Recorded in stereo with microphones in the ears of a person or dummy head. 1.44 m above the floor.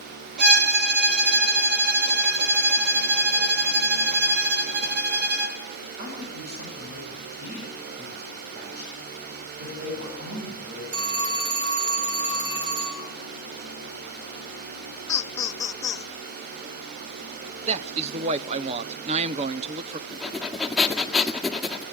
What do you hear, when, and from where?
0.4 s a violin: 60° right (ahead or behind), 1.7 m
6.0 s a woman speaking: 60° right (ahead or behind), 9 m
10.9 s a phone ringing: 65° right (ahead or behind), 3.5 m
15.1 s laughter: 20° left (ahead or behind), 1.0 m
17.7 s a man speaking: 30° right (ahead or behind), 0.8 m
20.1 s breathing: 5° left (ahead or behind), 1.7 m